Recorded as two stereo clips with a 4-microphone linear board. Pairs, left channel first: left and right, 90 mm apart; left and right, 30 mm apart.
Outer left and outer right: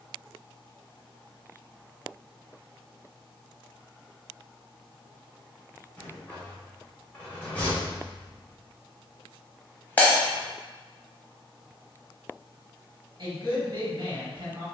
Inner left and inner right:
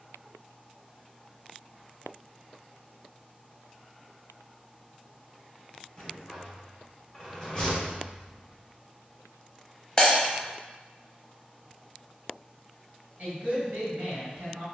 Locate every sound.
6.0 s a rattle: 15° left (ahead or behind), 0.9 m
10.0 s breaking glass: 15° left (ahead or behind), 0.8 m
13.2 s a woman speaking: 55° right (ahead or behind), 1.7 m